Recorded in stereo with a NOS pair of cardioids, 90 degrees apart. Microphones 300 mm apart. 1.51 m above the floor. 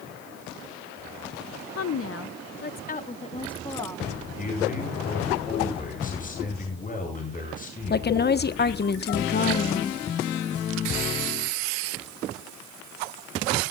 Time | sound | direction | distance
1.8 | a woman speaking | 55° left | 1.2 m
4.4 | a man speaking | 25° left | 9.5 m
7.9 | a woman speaking | 35° left | 1.4 m